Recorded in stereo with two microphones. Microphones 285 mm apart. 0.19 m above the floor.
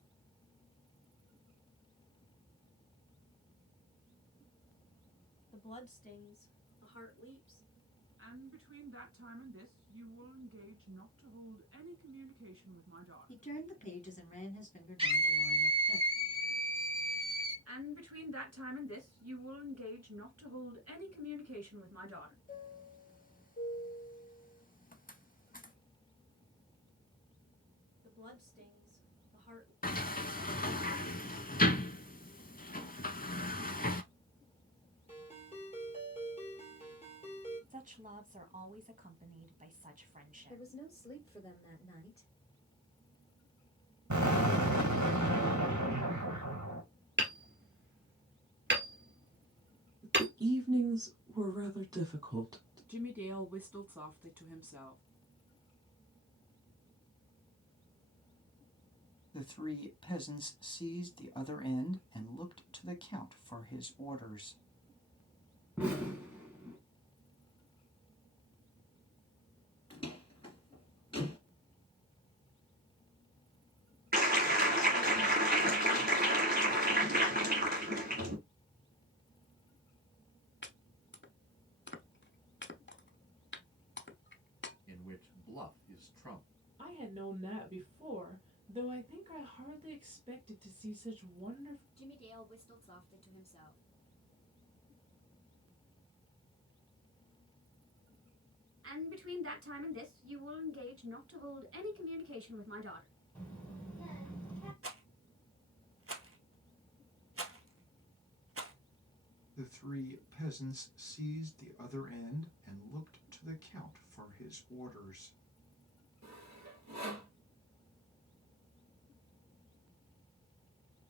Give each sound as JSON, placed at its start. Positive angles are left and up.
{"t": 5.5, "sound": "a woman speaking", "side_deg": 15, "distance_m": 1.1}
{"t": 8.2, "sound": "a woman speaking", "side_deg": -50, "distance_m": 1.9}
{"t": 13.3, "sound": "a woman speaking", "side_deg": 25, "distance_m": 1.8}
{"t": 15.0, "sound": "a scream", "side_deg": -20, "distance_m": 1.1}
{"t": 17.7, "sound": "a woman speaking", "side_deg": -60, "distance_m": 2.5}
{"t": 22.5, "sound": "a chime", "side_deg": 30, "distance_m": 0.6}
{"t": 28.0, "sound": "a woman speaking", "side_deg": -25, "distance_m": 2.0}
{"t": 29.8, "sound": "a sliding door", "side_deg": 30, "distance_m": 0.5}
{"t": 35.1, "sound": "a ringtone", "side_deg": 20, "distance_m": 2.5}
{"t": 37.7, "sound": "a woman speaking", "side_deg": -30, "distance_m": 1.2}
{"t": 40.5, "sound": "a woman speaking", "side_deg": 10, "distance_m": 2.5}
{"t": 44.1, "sound": "an explosion", "side_deg": -85, "distance_m": 2.5}
{"t": 47.2, "sound": "hammering", "side_deg": -40, "distance_m": 1.7}
{"t": 50.0, "sound": "a woman speaking", "side_deg": -15, "distance_m": 1.4}
{"t": 52.9, "sound": "a woman speaking", "side_deg": -5, "distance_m": 2.0}
{"t": 59.3, "sound": "a man speaking", "side_deg": 20, "distance_m": 1.0}
{"t": 65.8, "sound": "an explosion", "side_deg": -5, "distance_m": 1.8}
{"t": 69.9, "sound": "a door slam", "side_deg": 15, "distance_m": 2.5}
{"t": 74.1, "sound": "a clap", "side_deg": -35, "distance_m": 1.9}
{"t": 80.6, "sound": "chopping", "side_deg": 40, "distance_m": 0.6}
{"t": 84.9, "sound": "a man speaking", "side_deg": 10, "distance_m": 3.0}
{"t": 86.8, "sound": "a woman speaking", "side_deg": -20, "distance_m": 2.5}
{"t": 92.0, "sound": "a woman speaking", "side_deg": 20, "distance_m": 2.5}
{"t": 98.8, "sound": "a woman speaking", "side_deg": -50, "distance_m": 1.7}
{"t": 103.3, "sound": "a child speaking", "side_deg": 5, "distance_m": 3.0}
{"t": 104.8, "sound": "a rattle", "side_deg": -50, "distance_m": 0.9}
{"t": 109.6, "sound": "a man speaking", "side_deg": 10, "distance_m": 3.0}
{"t": 116.2, "sound": "sawing", "side_deg": -70, "distance_m": 2.5}